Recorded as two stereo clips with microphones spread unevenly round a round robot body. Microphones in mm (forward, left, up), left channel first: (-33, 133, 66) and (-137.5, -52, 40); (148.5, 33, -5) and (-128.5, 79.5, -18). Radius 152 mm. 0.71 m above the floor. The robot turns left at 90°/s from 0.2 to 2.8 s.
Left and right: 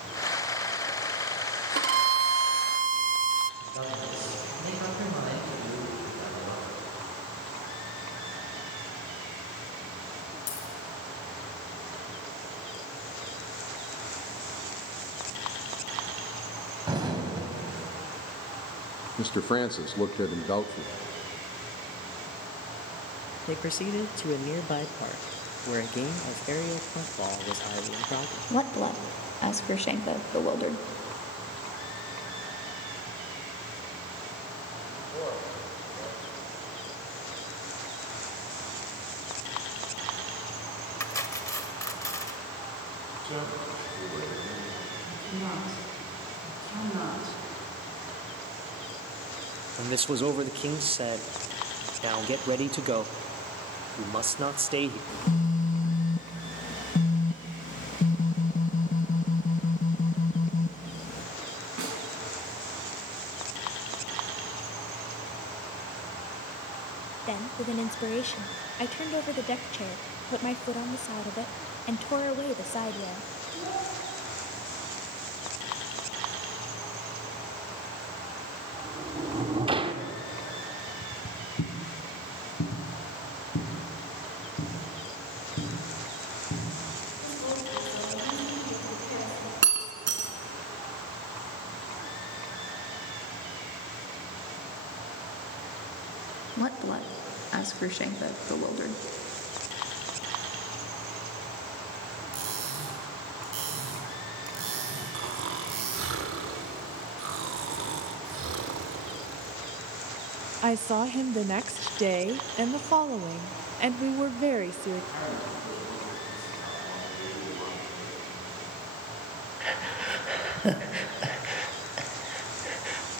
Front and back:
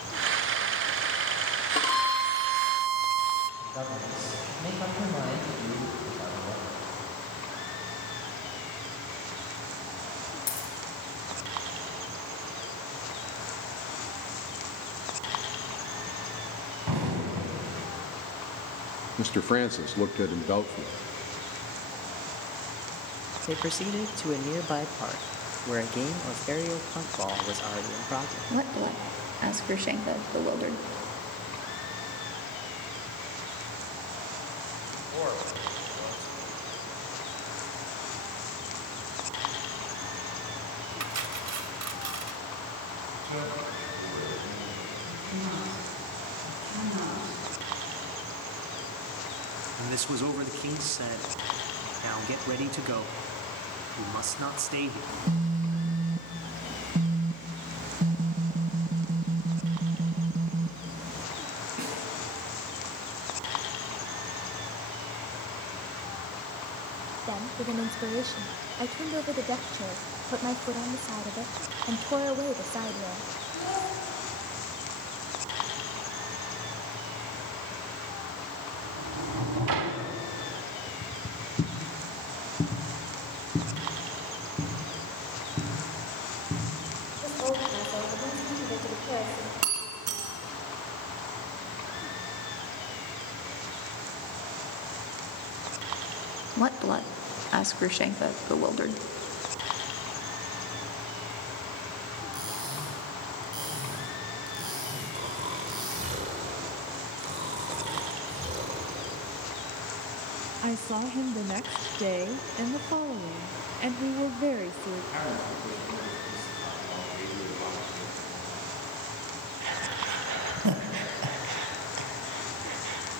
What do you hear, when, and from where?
1.8 s a violin: 80° right, 0.9 m; by 3.5 s 175° right, 0.9 m
3.6 s a man speaking: 100° right, 3.5 m
10.5 s a dropped coin: 50° left, 4.5 m
16.9 s an explosion: 170° left, 4 m
19.2 s a man speaking: 10° left, 0.8 m
23.5 s a man speaking: 85° left, 0.8 m
28.5 s a woman speaking: 120° left, 1.5 m
34.9 s a man speaking: 15° right, 3 m
41.0 s cutlery clinking: 135° left, 1.8 m
43.2 s a man speaking: 175° left, 6 m
45.1 s a woman speaking: 170° left, 6 m
49.8 s a man speaking: 175° right, 0.9 m
55.1 s a phone buzzing: 115° left, 0.8 m
61.8 s a snare drum: 125° right, 6.5 m
67.3 s a woman speaking: 105° left, 0.7 m
73.5 s a child speaking: 30° right, 4.5 m
78.7 s a sliding door: 175° left, 1.8 m
81.0 s footsteps: 45° left, 2 m; by 87.0 s 95° left, 6.5 m
87.2 s a woman speaking: 65° left, 3 m
89.6 s breaking glass: 150° right, 3.5 m
96.6 s a woman speaking: 25° left, 1.1 m
102.3 s cutlery clinking: 110° right, 5 m
105.1 s snoring: 120° right, 1.9 m
110.6 s a woman speaking: 140° right, 0.7 m
115.1 s a man speaking: 45° left, 6 m
119.6 s breathing: 155° left, 2.5 m